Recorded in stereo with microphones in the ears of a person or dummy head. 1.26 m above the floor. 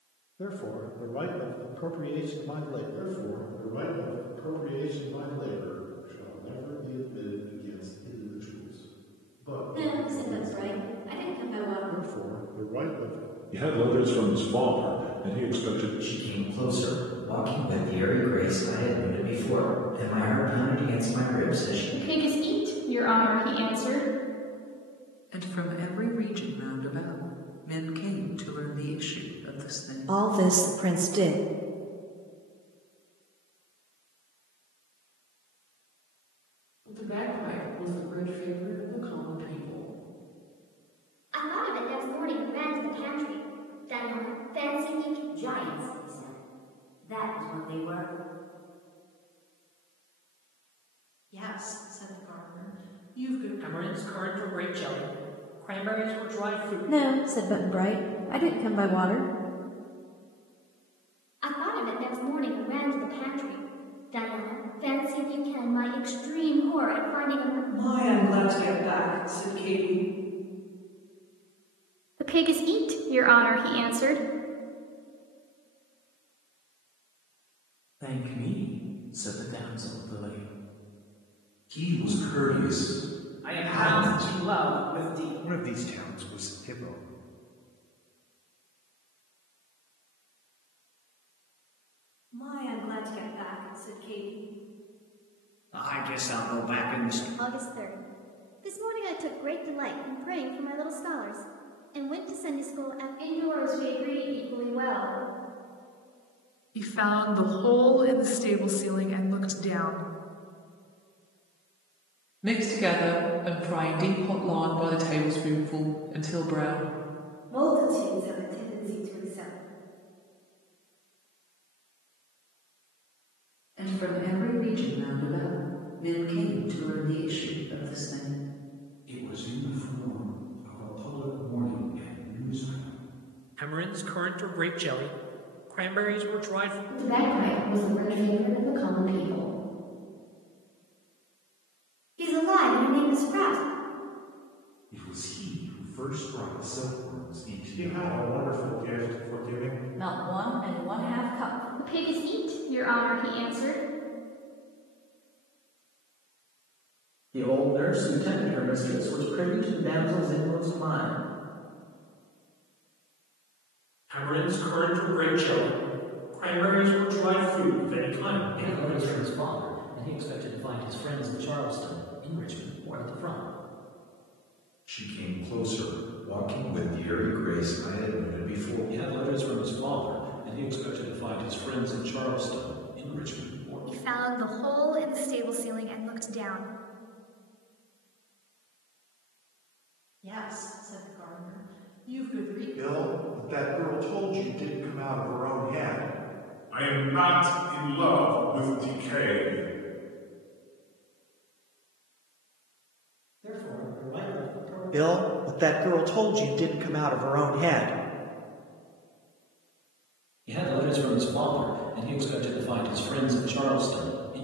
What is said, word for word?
Therefore, the right of appropriation of my labor, therefore, the right of appropriation of my labor shall never be admitted against individuals. But no, who said that's right? I didn't come by water. Therefore, the right of he had letters from his father, and he expected. She came closer, walking by the airy grace I had noted before. Then my heart pounded against my ribs as she. Pig is eat, your honor, he answered. And from every region round about, men came to learn the issue of this thing. All this the prince did. The bagpipe was the great favorite of the common people. I thought of it next morning and ran to the pantry. Then, fancy ink giants, he said. That is what they were. Yes, said the gardener. You've got amaranth's currant or grape jelly. Cranberries or dried fruit. No, said Button-Bright. I didn't come by water. I thought of it next morning and ran to the pantry. Diana, fancy if you can my extreme horror at finding a... I am glad to get back, said Katie. The pig is eat, your honor, he answered. Thank me, said the damsel of the lake. He was courteous. I am bound to love with thee. One of these towns was Hippo. My, I'm glad to get back, said Katie. I guess I'll go back in this... August third. This morning I took great delight in praying for my little scholars, and went to Sunday school and indoors we agreed equally well. He found the hole in the stable ceiling and looked down. Mixed together and frying deep hot lard by the tablespoonful until brown. Multitudes have a tendency to excel. And from every region round about, men came to learn the issue of this thing. It was in the form of a public warning and newspaper. Amaranth's currant or grape jelly. Cranberries or dried fruit. The bagpipe was the great favorite of the common people. He's alive and her name is Sprat. It was he who first brought the silkworms into the had a wonderful gift for giving. Not one and one half cup. The pig is eat, your honor, he answered. The old nurse who tended her mistress was privy to the damsel's influence of mind. Amaranth's currant or grape jelly. Cranberries or dried fruit of any kind. He had letters from his father, and he expected to find his friends in Charleston, in Richmond, or at the front. She came closer, walking with the airy grace I had noted before. He had letters from his father, and he expected to find his friends in Charleston, in Richmond, or... He found the hole in the stable ceiling and looked down. Yes, said the gardener. You've good reason. Bill, what that girl told you didn't come out of her own head. I am not in love with decay. Therefore, the right of... Bill, what that girl told you didn't come out of her own head. He had letters from his father, and he expected to find his friends in Charleston.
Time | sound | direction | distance
0.4 | a man speaking | 25° left (ahead or behind) | 1.0 m
2.9 | a man speaking | 65° left (ahead or behind) | 3 m
9.7 | a woman speaking | 60° right (ahead or behind) | 2 m
11.9 | a man speaking | 35° right (ahead or behind) | 0.9 m
13.5 | a man speaking | 20° right (ahead or behind) | 1.0 m
16.0 | a man speaking | 45° left (ahead or behind) | 3.5 m
21.9 | a woman speaking | 30° left (ahead or behind) | 1.7 m
25.3 | a woman speaking | 60° left (ahead or behind) | 1.0 m
30.1 | a woman speaking | 25° right (ahead or behind) | 0.5 m
36.9 | a woman speaking | 75° left (ahead or behind) | 3.5 m
41.3 | a woman speaking | 35° right (ahead or behind) | 1.7 m
45.3 | a woman speaking | 60° left (ahead or behind) | 1.9 m
51.3 | a woman speaking | 70° left (ahead or behind) | 1.7 m
53.6 | a man speaking | centre (ahead or behind) | 1.8 m
56.9 | a woman speaking | 10° left (ahead or behind) | 0.6 m
61.4 | a woman speaking | 35° left (ahead or behind) | 1.2 m
67.7 | a woman speaking | 70° left (ahead or behind) | 3 m
72.2 | a woman speaking | 40° right (ahead or behind) | 0.6 m
78.0 | a woman speaking | 10° left (ahead or behind) | 1.1 m
81.7 | a man speaking | 70° left (ahead or behind) | 3 m
83.4 | a man speaking | 15° right (ahead or behind) | 2.0 m
85.4 | a man speaking | 30° left (ahead or behind) | 0.8 m
92.3 | a woman speaking | 45° left (ahead or behind) | 1.3 m
95.7 | a man speaking | 45° left (ahead or behind) | 1.1 m
97.4 | a woman speaking | 25° right (ahead or behind) | 0.6 m
103.2 | a woman speaking | 35° right (ahead or behind) | 1.7 m
106.8 | a woman speaking | 75° left (ahead or behind) | 0.6 m
112.4 | a woman speaking | centre (ahead or behind) | 1.1 m
117.5 | a woman speaking | 10° right (ahead or behind) | 2.5 m
123.8 | a woman speaking | 30° left (ahead or behind) | 2.5 m
129.1 | a man speaking | 65° left (ahead or behind) | 2.5 m
133.6 | a man speaking | 40° right (ahead or behind) | 0.5 m
136.9 | a woman speaking | 40° left (ahead or behind) | 2.5 m
142.2 | a woman speaking | 45° right (ahead or behind) | 1.7 m
144.9 | a man speaking | 10° left (ahead or behind) | 1.5 m
147.8 | a man speaking | 70° left (ahead or behind) | 2.5 m
150.0 | a woman speaking | centre (ahead or behind) | 1.8 m
151.8 | a woman speaking | 55° left (ahead or behind) | 0.6 m
157.3 | a man speaking | 15° right (ahead or behind) | 1.9 m
164.1 | a man speaking | 75° left (ahead or behind) | 3 m
168.6 | a man speaking | 60° right (ahead or behind) | 1.0 m
174.9 | a man speaking | 75° left (ahead or behind) | 2.5 m
178.9 | a man speaking | 50° right (ahead or behind) | 2 m
183.9 | a woman speaking | 85° right | 0.6 m
190.2 | a woman speaking | 25° right (ahead or behind) | 1.6 m
192.8 | a man speaking | 30° right (ahead or behind) | 2 m
196.7 | a man speaking | 75° left (ahead or behind) | 2.5 m
203.4 | a man speaking | 55° right (ahead or behind) | 2.5 m
204.9 | a man speaking | 20° right (ahead or behind) | 0.8 m
210.5 | a man speaking | 45° right (ahead or behind) | 2.0 m